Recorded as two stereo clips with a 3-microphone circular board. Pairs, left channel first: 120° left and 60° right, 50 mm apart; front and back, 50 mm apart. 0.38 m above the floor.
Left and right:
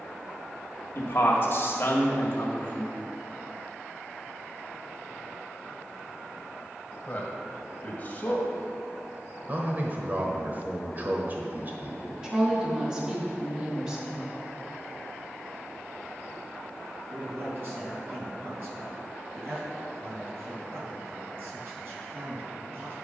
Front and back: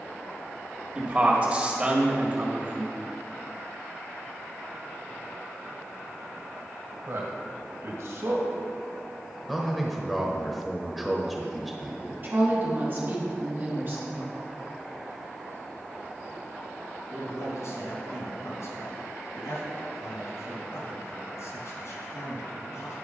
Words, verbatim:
He paused, stunned and comforted. But it's so... Not having forgotten your former troubles with these people. Charlie did not speak for him or Steve. We would like to say our final words, but the effort required to fill a bucket filled with such as Cameron and Buffy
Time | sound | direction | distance
0.9 | a man speaking | 120° left | 1.5 m
7.1 | a man speaking | 175° left | 1.7 m
9.5 | a man speaking | 95° right | 1.1 m
12.2 | a woman speaking | 135° right | 3 m
17.1 | a man speaking | 20° right | 3 m